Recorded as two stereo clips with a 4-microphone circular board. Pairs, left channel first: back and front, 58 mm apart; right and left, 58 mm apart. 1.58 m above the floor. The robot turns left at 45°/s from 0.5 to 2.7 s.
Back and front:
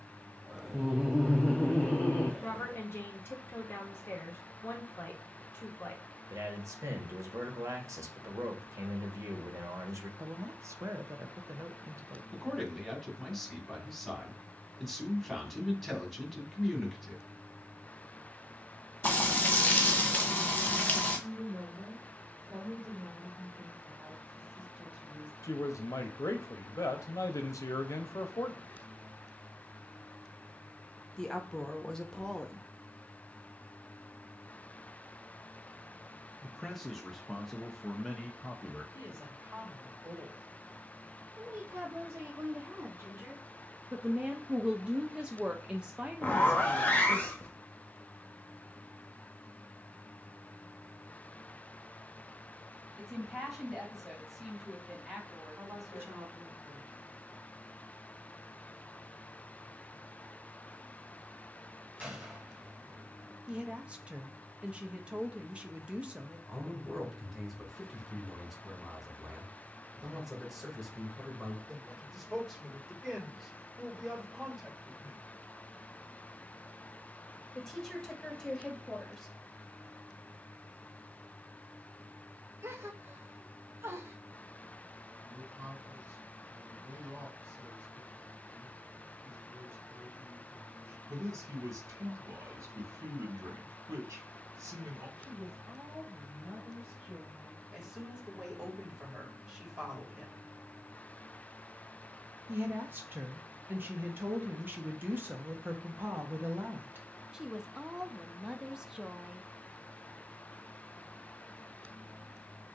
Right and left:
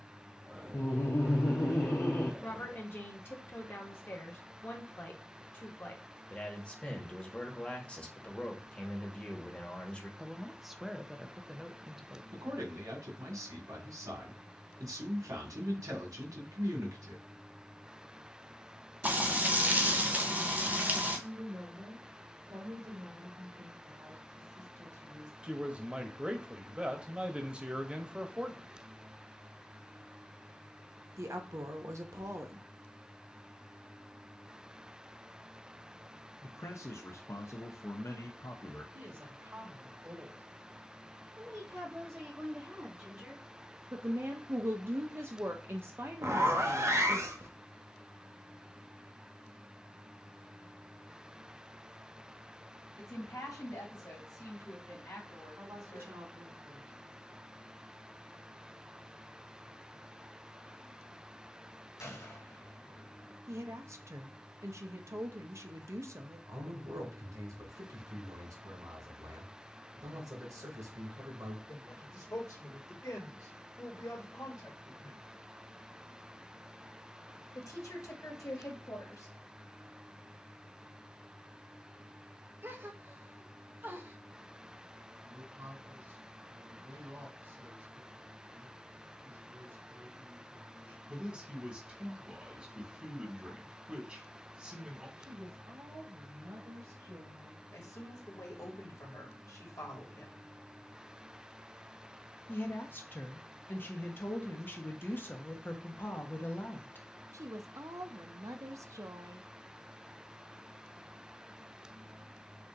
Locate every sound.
0.7 s laughter: 65° right, 0.5 m; by 2.3 s 140° right, 0.5 m
2.4 s a woman speaking: 120° right, 1.1 m; by 6.0 s 135° right, 1.1 m
6.3 s a man speaking: 20° right, 1.3 m
10.2 s a woman speaking: 5° left, 0.6 m
12.3 s a man speaking: 90° left, 1.6 m
19.0 s frying: 135° left, 0.9 m
21.2 s a woman speaking: 60° left, 3 m
25.4 s a man speaking: 160° left, 0.8 m
31.2 s a woman speaking: 105° left, 0.9 m
36.4 s a man speaking: 95° right, 0.7 m
38.9 s a woman speaking: 45° left, 2.5 m
41.4 s a woman speaking: 40° left, 1.2 m
43.9 s a woman speaking: 70° left, 0.5 m
46.2 s a zipper: 120° left, 0.9 m
53.0 s a woman speaking: 90° right, 2.5 m
55.6 s a woman speaking: 50° left, 3.5 m
62.0 s a gunshot: 80° right, 2.5 m
63.5 s a woman speaking: 70° left, 0.6 m
66.5 s a man speaking: 85° left, 2 m
71.7 s a man speaking: 90° right, 2 m
77.5 s a woman speaking: 95° right, 2 m
82.6 s a gasp: 40° left, 0.7 m
85.2 s a man speaking: 40° left, 3 m
91.1 s a man speaking: 20° left, 2.0 m
95.2 s a woman speaking: 65° left, 2.5 m
97.7 s a woman speaking: 75° right, 1.8 m
102.5 s a woman speaking: 45° right, 1.0 m
107.3 s a woman speaking: 75° left, 0.5 m